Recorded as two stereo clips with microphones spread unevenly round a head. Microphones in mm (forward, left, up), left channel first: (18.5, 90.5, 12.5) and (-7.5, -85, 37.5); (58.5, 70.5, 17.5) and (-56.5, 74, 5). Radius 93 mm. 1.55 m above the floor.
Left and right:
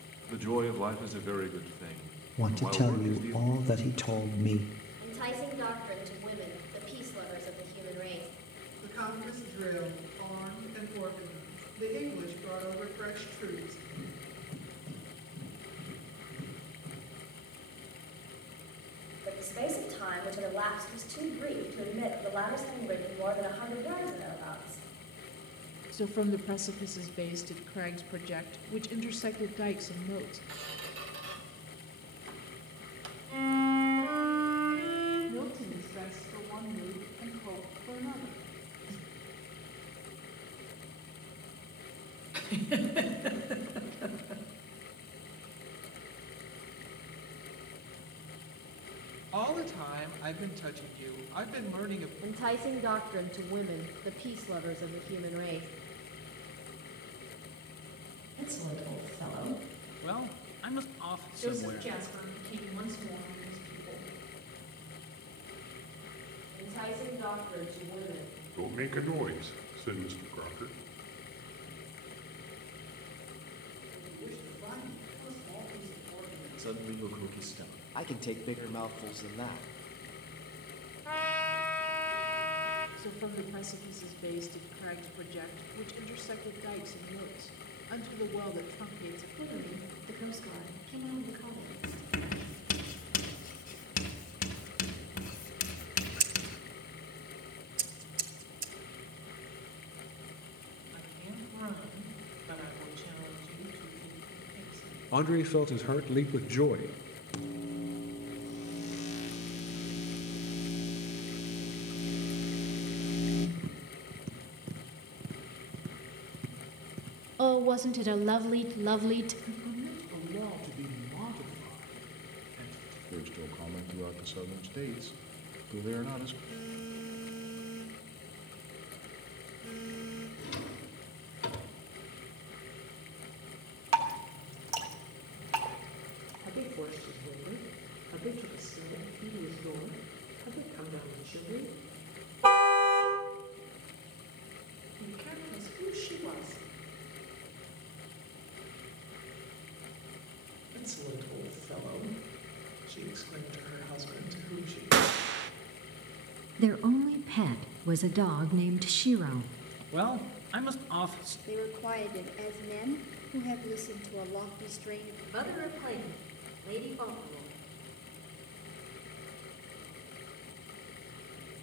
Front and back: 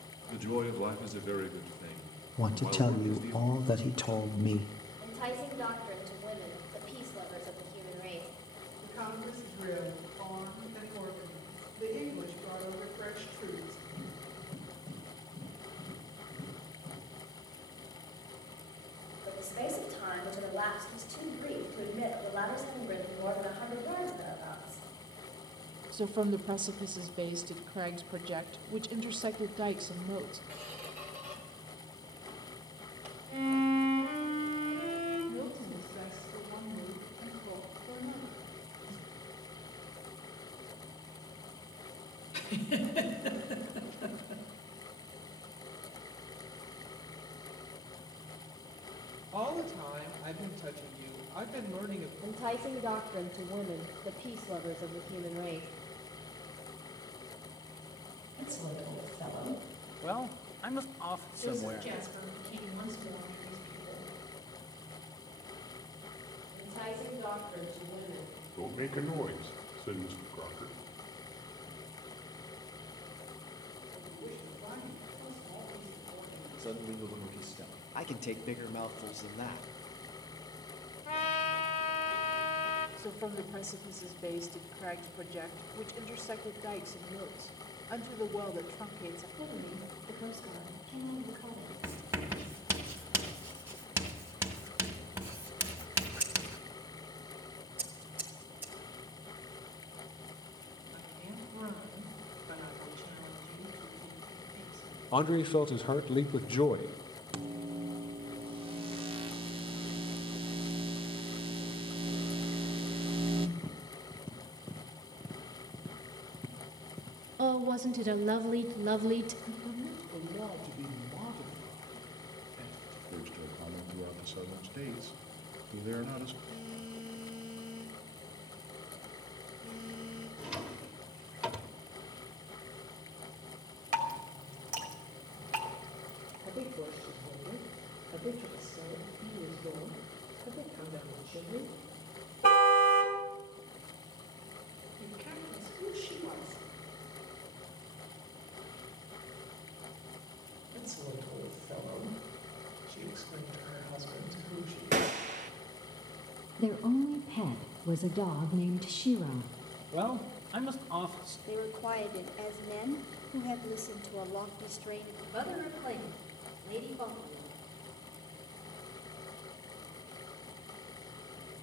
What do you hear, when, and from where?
0.3 s a man speaking: 20° right, 1.7 m
2.4 s a man speaking: 25° left, 0.5 m
5.0 s a woman speaking: 85° right, 4 m
8.8 s a woman speaking: 70° right, 7 m
13.9 s tapping: 80° right, 8.5 m
19.2 s a woman speaking: 45° right, 7 m
25.9 s a woman speaking: 125° left, 0.6 m
30.5 s a squeak: 100° right, 1.6 m
33.3 s a violin: 35° right, 8.5 m
35.3 s a woman speaking: 20° right, 3 m
38.9 s a snare drum: 135° right, 2 m
42.3 s a giggle: 20° right, 2.5 m
49.3 s a woman speaking: 105° right, 1.8 m
52.2 s a woman speaking: 105° right, 0.9 m
58.4 s a woman speaking: 70° right, 8.5 m
60.0 s a man speaking: 70° left, 1.0 m
61.4 s a woman speaking: 50° right, 7 m
66.5 s a woman speaking: 60° right, 8 m
68.6 s a man speaking: 65° right, 1.6 m
73.9 s a man speaking: 55° right, 6 m
76.6 s a man speaking: 95° right, 1.9 m
78.0 s a man speaking: 15° left, 1.1 m
81.0 s a trumpet: straight ahead, 1.2 m
83.0 s a woman speaking: 70° left, 1.3 m
89.4 s a woman speaking: 80° right, 4 m
91.8 s writing: 115° left, 1.7 m
96.2 s scissors: 100° right, 1.0 m
100.9 s a woman speaking: 140° right, 3.5 m
105.1 s a man speaking: 40° left, 0.9 m
107.3 s a microwave: 140° left, 1.1 m
113.6 s tapping: 75° right, 0.9 m
117.4 s a woman speaking: 150° right, 0.8 m
119.5 s a man speaking: 90° right, 1.8 m
123.1 s a man speaking: 160° right, 1.1 m
126.5 s a phone buzzing: 95° right, 2.5 m
130.4 s a drawer: 90° left, 1.7 m
133.9 s dripping: 155° right, 2 m
136.4 s a woman speaking: 100° right, 2.5 m
142.4 s a car horn: 40° right, 4.5 m
145.0 s a woman speaking: 95° right, 7 m
150.7 s a woman speaking: 130° right, 4.5 m
154.9 s a gunshot: 130° right, 0.6 m
156.6 s a woman speaking: 70° right, 0.6 m
159.9 s a man speaking: 115° right, 1.1 m
161.5 s a woman speaking: 30° left, 1.2 m
165.3 s a woman speaking: 110° right, 4 m